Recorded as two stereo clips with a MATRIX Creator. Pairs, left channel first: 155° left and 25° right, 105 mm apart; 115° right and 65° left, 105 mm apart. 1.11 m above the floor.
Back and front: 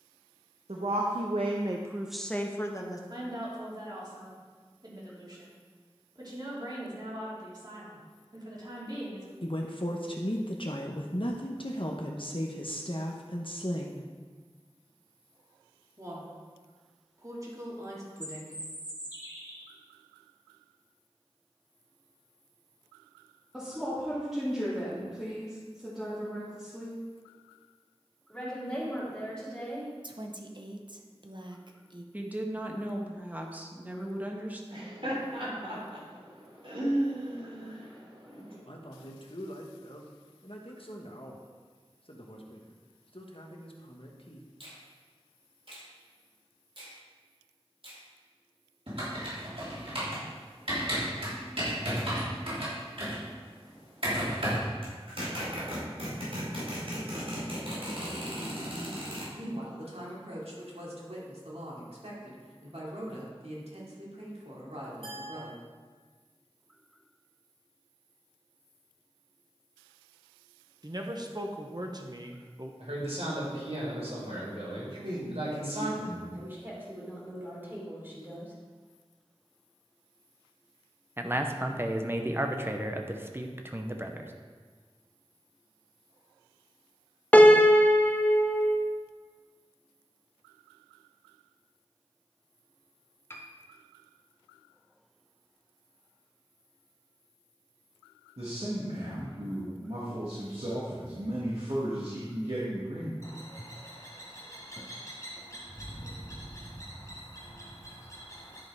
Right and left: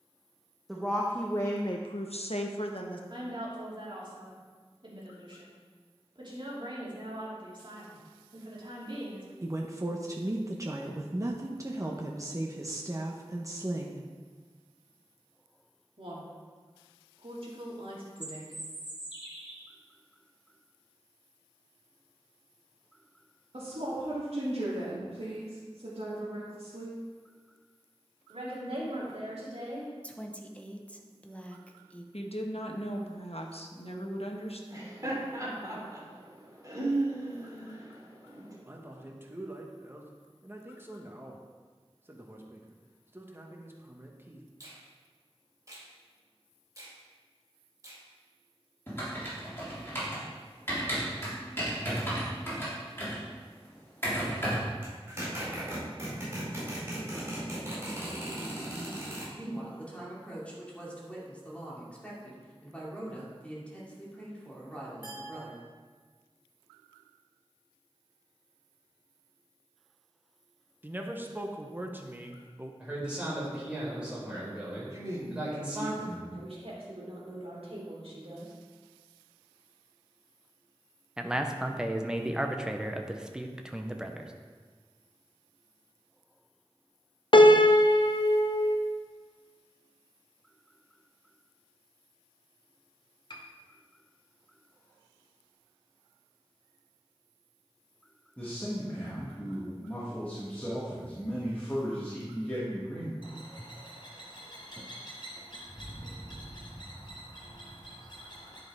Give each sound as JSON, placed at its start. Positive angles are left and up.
{"t": 0.7, "sound": "a woman speaking", "azimuth_deg": -25, "distance_m": 1.1}
{"t": 3.1, "sound": "a woman speaking", "azimuth_deg": 25, "distance_m": 2.5}
{"t": 9.4, "sound": "a woman speaking", "azimuth_deg": 125, "distance_m": 0.7}
{"t": 16.0, "sound": "a woman speaking", "azimuth_deg": 35, "distance_m": 2.0}
{"t": 18.2, "sound": "a bird", "azimuth_deg": -155, "distance_m": 1.6}
{"t": 23.5, "sound": "a woman speaking", "azimuth_deg": 70, "distance_m": 2.0}
{"t": 28.3, "sound": "a woman speaking", "azimuth_deg": 80, "distance_m": 3.0}
{"t": 30.0, "sound": "a woman speaking", "azimuth_deg": -40, "distance_m": 0.9}
{"t": 32.1, "sound": "a woman speaking", "azimuth_deg": -95, "distance_m": 1.0}
{"t": 34.7, "sound": "laughter", "azimuth_deg": 10, "distance_m": 3.5}
{"t": 38.7, "sound": "a man speaking", "azimuth_deg": 135, "distance_m": 1.2}
{"t": 44.6, "sound": "a finger snap", "azimuth_deg": 5, "distance_m": 3.5}
{"t": 48.9, "sound": "typing on a keyboard", "azimuth_deg": -45, "distance_m": 3.5}
{"t": 54.8, "sound": "a zipper", "azimuth_deg": 0, "distance_m": 4.5}
{"t": 59.4, "sound": "a woman speaking", "azimuth_deg": -35, "distance_m": 2.5}
{"t": 65.0, "sound": "a clink", "azimuth_deg": -5, "distance_m": 4.0}
{"t": 70.8, "sound": "a man speaking", "azimuth_deg": 5, "distance_m": 0.9}
{"t": 72.8, "sound": "a man speaking", "azimuth_deg": -10, "distance_m": 4.0}
{"t": 74.9, "sound": "a man speaking", "azimuth_deg": 5, "distance_m": 3.0}
{"t": 76.3, "sound": "a woman speaking", "azimuth_deg": 50, "distance_m": 3.0}
{"t": 81.2, "sound": "a man speaking", "azimuth_deg": -5, "distance_m": 0.6}
{"t": 87.3, "sound": "a piano", "azimuth_deg": -130, "distance_m": 0.5}
{"t": 93.3, "sound": "a piano", "azimuth_deg": -140, "distance_m": 1.0}
{"t": 98.4, "sound": "a man speaking", "azimuth_deg": -40, "distance_m": 1.9}
{"t": 103.2, "sound": "a bird", "azimuth_deg": -150, "distance_m": 1.7}